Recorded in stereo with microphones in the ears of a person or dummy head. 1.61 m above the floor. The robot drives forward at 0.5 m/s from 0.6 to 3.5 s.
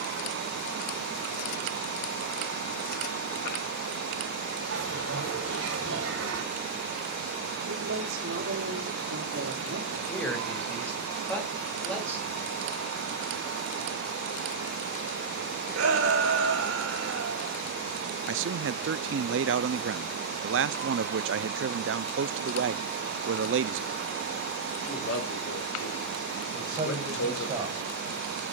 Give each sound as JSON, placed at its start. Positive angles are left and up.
{"t": 4.7, "sound": "a bell", "side_deg": -75, "distance_m": 6.0}
{"t": 7.7, "sound": "a man speaking", "side_deg": -65, "distance_m": 4.5}
{"t": 10.1, "sound": "a man speaking", "side_deg": 5, "distance_m": 5.0}
{"t": 15.8, "sound": "a shout", "side_deg": -70, "distance_m": 5.5}
{"t": 18.3, "sound": "a man speaking", "side_deg": -65, "distance_m": 0.5}
{"t": 24.8, "sound": "a man speaking", "side_deg": 70, "distance_m": 4.5}
{"t": 26.5, "sound": "a man speaking", "side_deg": -30, "distance_m": 8.0}